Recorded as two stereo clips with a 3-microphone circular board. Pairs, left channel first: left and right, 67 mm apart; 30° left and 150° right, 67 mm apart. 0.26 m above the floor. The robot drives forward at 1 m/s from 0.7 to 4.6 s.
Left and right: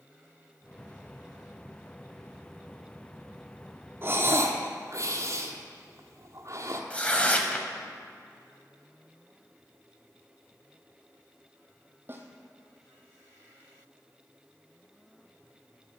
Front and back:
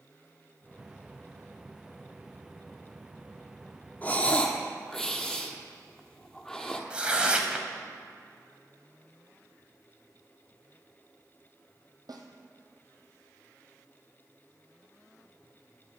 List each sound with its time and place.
4.0 s breathing: 35° right, 1.6 m; by 6.8 s 55° right, 1.2 m
6.9 s tearing paper: 150° left, 1.1 m
12.1 s a snare drum: 145° right, 1.5 m